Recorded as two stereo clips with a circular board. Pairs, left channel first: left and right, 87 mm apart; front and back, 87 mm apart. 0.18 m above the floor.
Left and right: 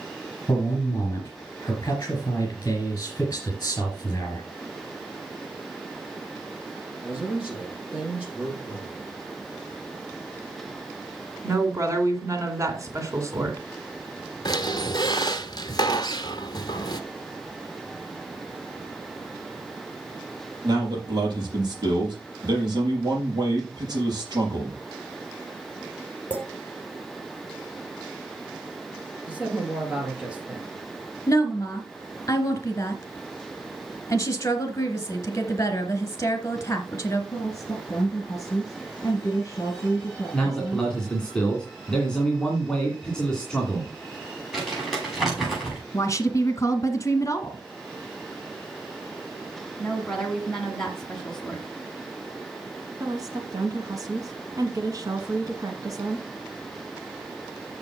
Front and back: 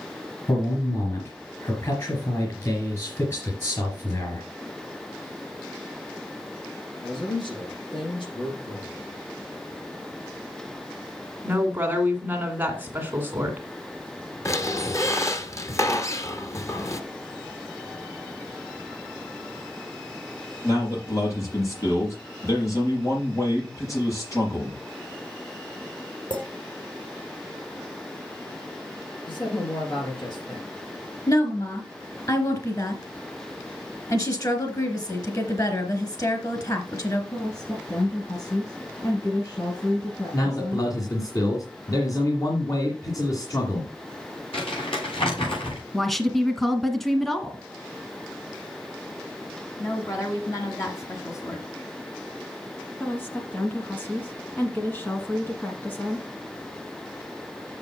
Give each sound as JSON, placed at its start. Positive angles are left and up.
{"t": 0.5, "sound": "a man speaking", "azimuth_deg": 35, "distance_m": 3.0}
{"t": 7.0, "sound": "a man speaking", "azimuth_deg": -15, "distance_m": 6.5}
{"t": 11.4, "sound": "a woman speaking", "azimuth_deg": -120, "distance_m": 2.0}
{"t": 14.4, "sound": "a squeak", "azimuth_deg": 55, "distance_m": 0.9}
{"t": 20.6, "sound": "a man speaking", "azimuth_deg": -50, "distance_m": 5.5}
{"t": 26.3, "sound": "a clink", "azimuth_deg": 20, "distance_m": 3.0}
{"t": 29.3, "sound": "a man speaking", "azimuth_deg": -15, "distance_m": 4.0}
{"t": 31.3, "sound": "a woman speaking", "azimuth_deg": 40, "distance_m": 2.5}
{"t": 37.3, "sound": "a woman speaking", "azimuth_deg": 45, "distance_m": 2.5}
{"t": 40.3, "sound": "a man speaking", "azimuth_deg": 15, "distance_m": 2.0}
{"t": 44.5, "sound": "crumpling", "azimuth_deg": -5, "distance_m": 6.0}
{"t": 45.9, "sound": "a woman speaking", "azimuth_deg": 85, "distance_m": 1.4}
{"t": 49.8, "sound": "a woman speaking", "azimuth_deg": 10, "distance_m": 1.6}
{"t": 53.0, "sound": "a woman speaking", "azimuth_deg": -60, "distance_m": 1.5}